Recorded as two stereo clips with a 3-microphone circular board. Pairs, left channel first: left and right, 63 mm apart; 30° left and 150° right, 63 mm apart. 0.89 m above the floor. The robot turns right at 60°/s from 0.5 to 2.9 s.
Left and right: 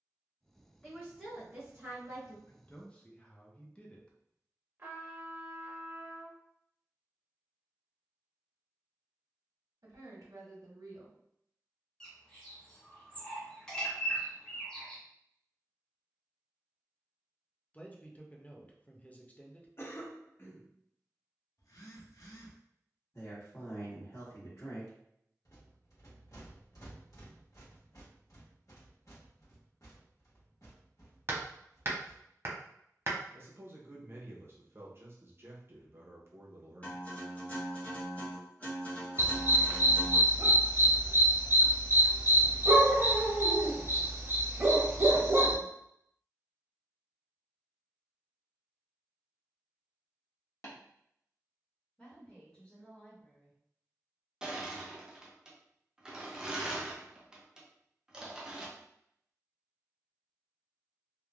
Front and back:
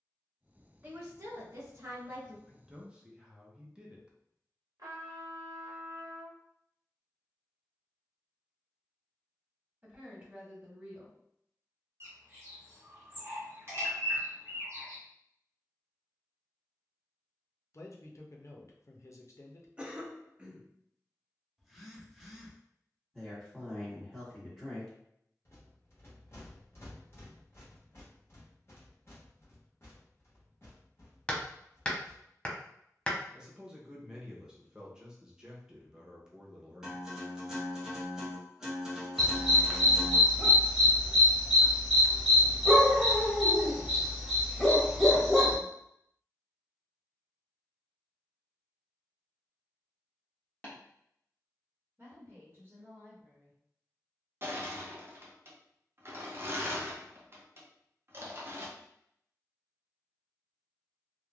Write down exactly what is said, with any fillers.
They were still at this time like I don't see how he did it. Apparent rather than real. Fledgeby took a note from his extended They are fine and healthy to drink. I suppose a good many of us have felt just as Jeff did about our poor little Ernie. Madam Page was in the library.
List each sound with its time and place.
0.8 s a woman speaking: 155° left, 1.0 m; by 2.4 s 115° right, 1.0 m
2.5 s a man speaking: 120° left, 0.5 m; by 4.2 s 145° left, 0.5 m
4.8 s a trumpet: 145° right, 1.3 m
9.8 s a woman speaking: 85° right, 1.2 m
12.0 s a bird: 165° left, 1.0 m
17.7 s a man speaking: 30° left, 0.5 m
19.8 s a cough: 135° left, 0.8 m
21.6 s a phone buzzing: 120° left, 0.7 m
23.1 s a man speaking: 115° left, 1.6 m
25.4 s a rattle: 70° left, 1.1 m
31.3 s hammering: 45° right, 0.6 m
33.3 s a man speaking: 80° right, 0.8 m
36.8 s a guitar: 130° left, 1.0 m
39.2 s a dog barking: 65° right, 0.8 m
50.6 s tapping: 85° left, 1.2 m
52.0 s a woman speaking: 155° left, 1.0 m
54.4 s crushing: 165° right, 0.6 m